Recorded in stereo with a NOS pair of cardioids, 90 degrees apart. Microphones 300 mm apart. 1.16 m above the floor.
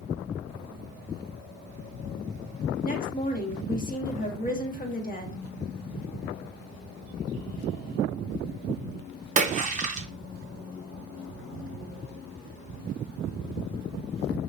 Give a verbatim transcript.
Next morning, we seem to have risen from the dead.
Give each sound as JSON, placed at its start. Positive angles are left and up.
{"t": 2.8, "sound": "a woman speaking", "azimuth_deg": 30, "distance_m": 1.1}
{"t": 9.4, "sound": "a splash", "azimuth_deg": -25, "distance_m": 0.6}